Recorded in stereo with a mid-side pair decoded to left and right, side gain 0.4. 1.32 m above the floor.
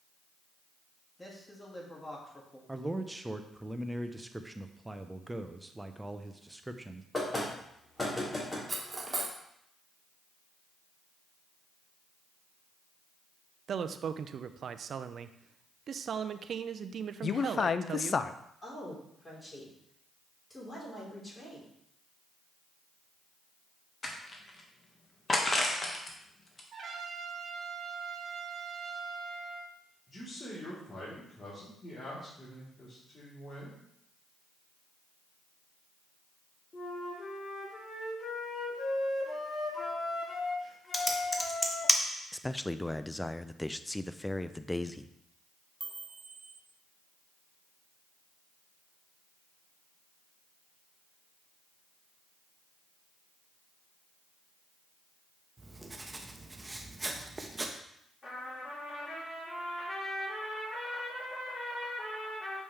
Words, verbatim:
This is a LibriVox report. Our Lord's short preliminary description of Pliable goes, like all his descriptions, Those spoken to replied sullenly, "This Solomon Kane is a demon from you hell, will find the sign." "Oh," cried she, "to what am I betrayed?" "Did you say your fighting cousin?" he asked in a hesitating way. "Especially do I desire that they should see the Fairy of the Daisy."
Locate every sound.
1.2 s a man speaking: 15° left, 2.5 m
2.7 s a man speaking: 15° right, 0.9 m
7.1 s knocking: 20° left, 3.5 m
8.7 s cutlery clinking: 25° right, 1.8 m
13.7 s a man speaking: 60° right, 0.5 m
17.2 s a man speaking: 45° left, 0.5 m
18.6 s a woman speaking: 20° left, 4 m
24.0 s crushing: 30° left, 1.7 m
26.7 s a trumpet: 65° right, 2 m
30.1 s a man speaking: 25° left, 3.5 m
36.7 s a flute: 30° left, 1.8 m
40.9 s typing on a keyboard: 10° left, 1.3 m
42.3 s a man speaking: 10° left, 0.5 m
45.8 s a chime: 40° right, 1.2 m
55.6 s writing: 20° right, 1.1 m
58.2 s a trumpet: 25° left, 3.5 m